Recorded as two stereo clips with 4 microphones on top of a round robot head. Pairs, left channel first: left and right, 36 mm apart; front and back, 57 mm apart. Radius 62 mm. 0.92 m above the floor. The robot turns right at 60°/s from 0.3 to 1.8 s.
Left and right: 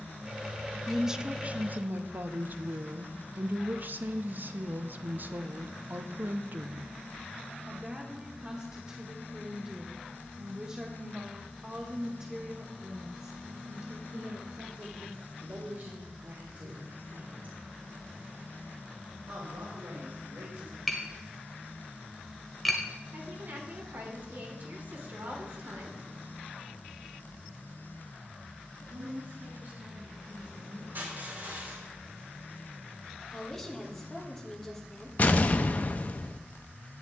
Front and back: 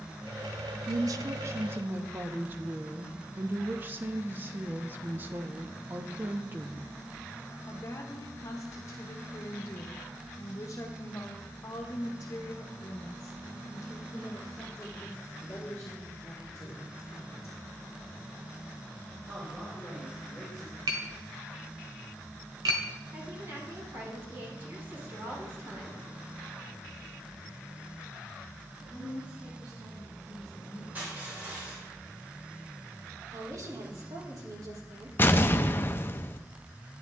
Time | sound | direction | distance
0.9 | a woman speaking | straight behind | 0.8 m
7.7 | a woman speaking | 30° right | 1.0 m
14.1 | a woman speaking | 70° right | 2.0 m
19.3 | a man speaking | 105° right | 3.5 m
20.9 | tapping | 175° left | 1.6 m
23.1 | a woman speaking | 125° right | 3 m
28.8 | a woman speaking | 105° right | 6 m
30.9 | crushing | 120° right | 4.5 m
33.3 | a woman speaking | 175° left | 3 m
35.2 | an explosion | 50° left | 0.6 m